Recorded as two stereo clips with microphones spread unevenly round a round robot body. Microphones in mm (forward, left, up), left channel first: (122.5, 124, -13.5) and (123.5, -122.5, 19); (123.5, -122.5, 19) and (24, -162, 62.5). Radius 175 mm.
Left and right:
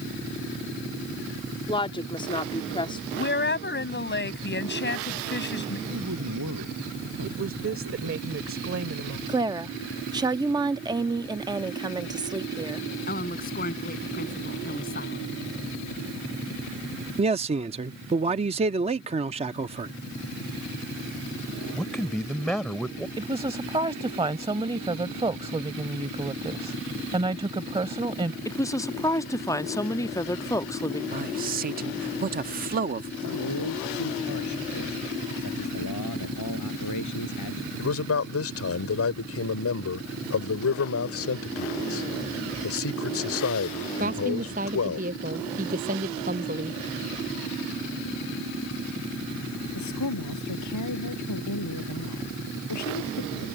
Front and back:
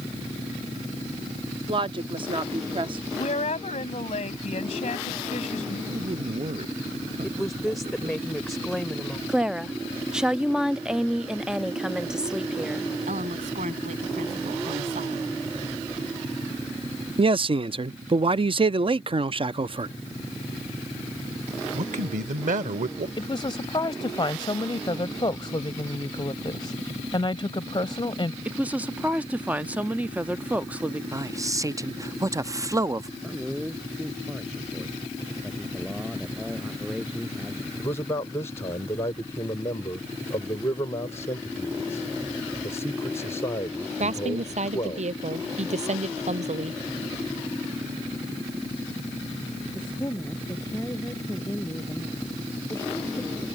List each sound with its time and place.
1.7 s a woman speaking: 145° left
3.1 s a woman speaking: 45° left
5.9 s a man speaking: 140° right
7.2 s a woman speaking: 60° right
9.3 s a woman speaking: 20° right
13.1 s a woman speaking: 160° left
17.2 s a man speaking: 140° right
21.8 s a man speaking: straight behind
23.2 s a woman speaking: 20° right
28.4 s a woman speaking: 80° left
31.1 s a man speaking: 80° right
33.2 s a man speaking: 115° left
37.8 s a man speaking: 85° left
44.0 s a woman speaking: 160° right
49.8 s a woman speaking: 100° left